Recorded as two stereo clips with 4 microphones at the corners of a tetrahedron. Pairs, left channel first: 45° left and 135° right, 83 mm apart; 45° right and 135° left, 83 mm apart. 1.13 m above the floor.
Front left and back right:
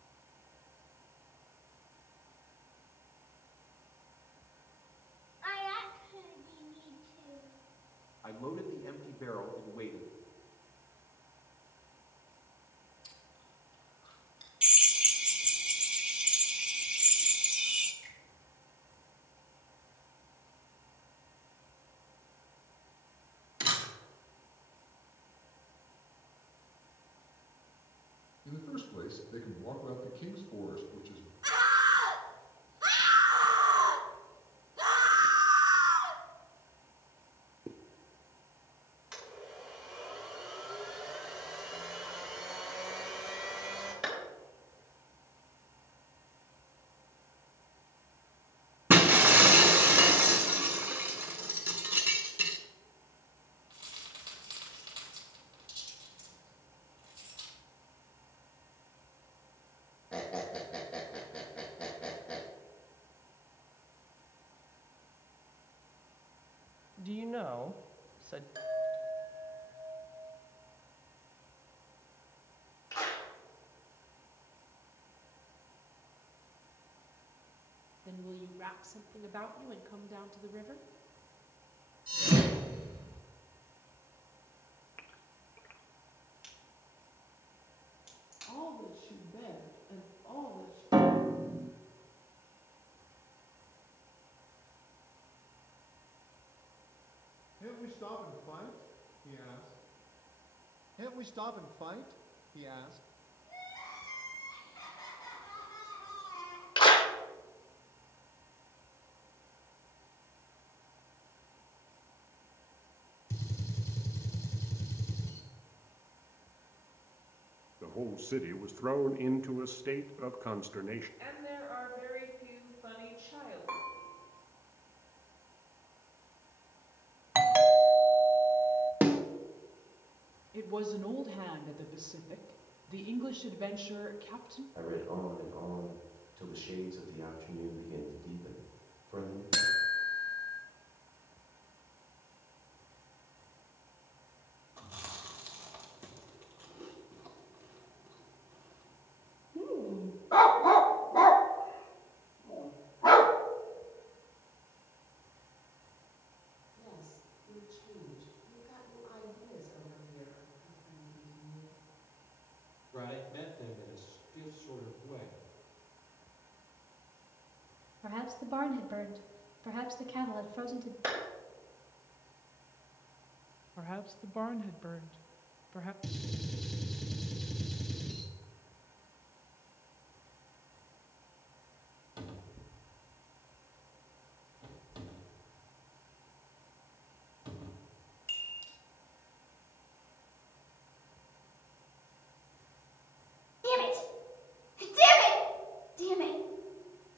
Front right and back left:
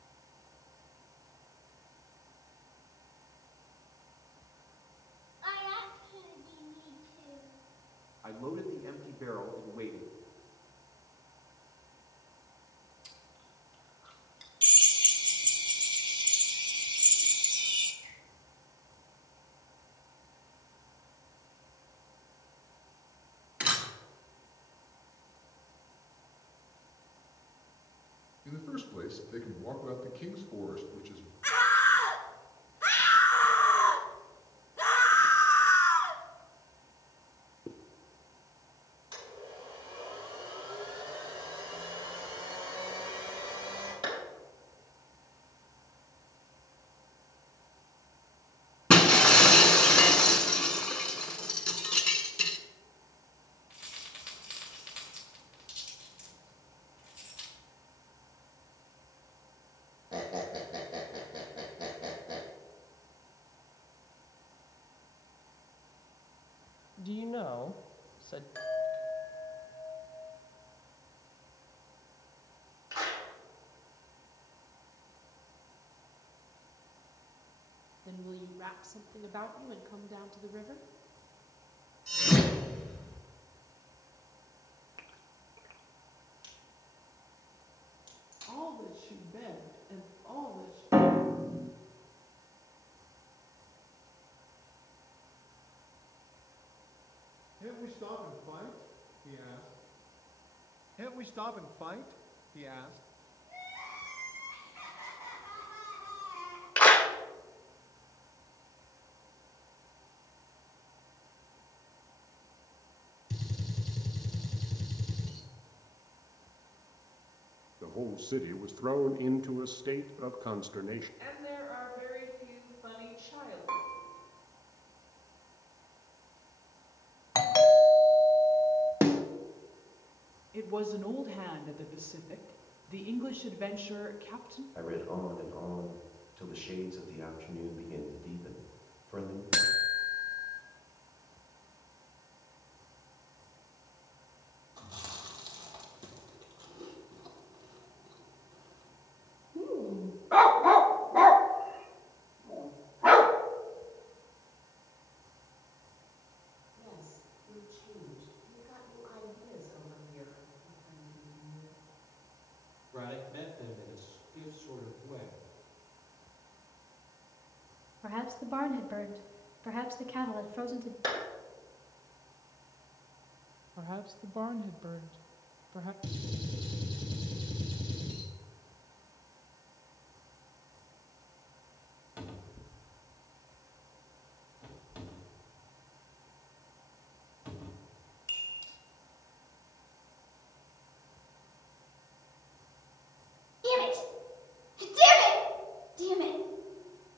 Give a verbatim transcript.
I actually need to. I loaded the empty barrel and waited. In the first place, they can walk without the king's forest, which is... Do you know, said... Then will you wrap something about you and come down to the river? All this she begged, and all this she... Can't we stop and fight? He asked. Can't we stop and fight? He asked. The whole city was thrown into a state of consternation. And there are very few funny child. It was an old hand at the Pacific, the English adventurer Captain... I read on and on till the shades of the afternoon began to deepen. For in the... Braddock met them in a stiff sort of way. Perhaps the barn had burned. Perhaps the cattle had frozen to... Perhaps the barn had burned. Perhaps...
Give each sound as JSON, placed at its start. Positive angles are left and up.
{"t": 5.4, "sound": "a child speaking", "azimuth_deg": 110, "distance_m": 1.2}
{"t": 8.2, "sound": "a man speaking", "azimuth_deg": 85, "distance_m": 1.3}
{"t": 13.0, "sound": "chewing", "azimuth_deg": 50, "distance_m": 3.0}
{"t": 14.6, "sound": "a drill", "azimuth_deg": 150, "distance_m": 0.9}
{"t": 18.0, "sound": "a finger snap", "azimuth_deg": 135, "distance_m": 4.5}
{"t": 23.6, "sound": "a camera shutter", "azimuth_deg": -150, "distance_m": 1.5}
{"t": 28.4, "sound": "a man speaking", "azimuth_deg": 45, "distance_m": 1.9}
{"t": 31.4, "sound": "a scream", "azimuth_deg": -105, "distance_m": 1.4}
{"t": 37.7, "sound": "a zipper", "azimuth_deg": -95, "distance_m": 0.7}
{"t": 39.1, "sound": "a blender", "azimuth_deg": 145, "distance_m": 6.0}
{"t": 44.0, "sound": "a clap", "azimuth_deg": 145, "distance_m": 3.5}
{"t": 48.9, "sound": "breaking glass", "azimuth_deg": -110, "distance_m": 1.1}
{"t": 53.7, "sound": "keys jangling", "azimuth_deg": -145, "distance_m": 3.5}
{"t": 60.1, "sound": "a squeak", "azimuth_deg": 120, "distance_m": 2.5}
{"t": 67.0, "sound": "a woman speaking", "azimuth_deg": -60, "distance_m": 0.6}
{"t": 68.5, "sound": "a chime", "azimuth_deg": -115, "distance_m": 2.0}
{"t": 72.9, "sound": "a clap", "azimuth_deg": 95, "distance_m": 1.9}
{"t": 78.0, "sound": "a woman speaking", "azimuth_deg": 175, "distance_m": 1.2}
{"t": 82.1, "sound": "a thud", "azimuth_deg": -130, "distance_m": 4.5}
{"t": 85.0, "sound": "a gasp", "azimuth_deg": 110, "distance_m": 0.9}
{"t": 86.4, "sound": "a crack", "azimuth_deg": 145, "distance_m": 4.0}
{"t": 88.5, "sound": "a woman speaking", "azimuth_deg": 70, "distance_m": 1.6}
{"t": 90.9, "sound": "a piano", "azimuth_deg": -170, "distance_m": 0.8}
{"t": 97.6, "sound": "a man speaking", "azimuth_deg": 100, "distance_m": 1.5}
{"t": 101.0, "sound": "a man speaking", "azimuth_deg": -160, "distance_m": 0.7}
{"t": 103.5, "sound": "crying", "azimuth_deg": 80, "distance_m": 4.5}
{"t": 106.8, "sound": "a clap", "azimuth_deg": 25, "distance_m": 0.8}
{"t": 113.3, "sound": "a gunshot", "azimuth_deg": 35, "distance_m": 1.2}
{"t": 117.8, "sound": "a man speaking", "azimuth_deg": 165, "distance_m": 0.6}
{"t": 121.2, "sound": "a woman speaking", "azimuth_deg": 180, "distance_m": 3.5}
{"t": 123.7, "sound": "dishes clattering", "azimuth_deg": 170, "distance_m": 3.5}
{"t": 127.3, "sound": "a doorbell", "azimuth_deg": -75, "distance_m": 0.9}
{"t": 129.0, "sound": "a snare drum", "azimuth_deg": 170, "distance_m": 0.8}
{"t": 130.5, "sound": "a woman speaking", "azimuth_deg": -165, "distance_m": 1.1}
{"t": 134.8, "sound": "a man speaking", "azimuth_deg": -145, "distance_m": 3.5}
{"t": 139.5, "sound": "a buzzer", "azimuth_deg": -150, "distance_m": 0.9}
{"t": 144.8, "sound": "chewing", "azimuth_deg": 165, "distance_m": 1.7}
{"t": 150.3, "sound": "a dog barking", "azimuth_deg": 60, "distance_m": 1.0}
{"t": 156.7, "sound": "a woman speaking", "azimuth_deg": 75, "distance_m": 5.0}
{"t": 162.9, "sound": "a man speaking", "azimuth_deg": 80, "distance_m": 3.0}
{"t": 168.0, "sound": "a woman speaking", "azimuth_deg": -165, "distance_m": 1.4}
{"t": 171.0, "sound": "a clap", "azimuth_deg": 170, "distance_m": 3.5}
{"t": 173.8, "sound": "a woman speaking", "azimuth_deg": 125, "distance_m": 0.5}
{"t": 176.0, "sound": "a gunshot", "azimuth_deg": 130, "distance_m": 1.5}
{"t": 182.2, "sound": "a cupboard door", "azimuth_deg": -155, "distance_m": 1.2}
{"t": 188.3, "sound": "a chime", "azimuth_deg": 0, "distance_m": 0.8}
{"t": 193.6, "sound": "a shout", "azimuth_deg": 105, "distance_m": 2.5}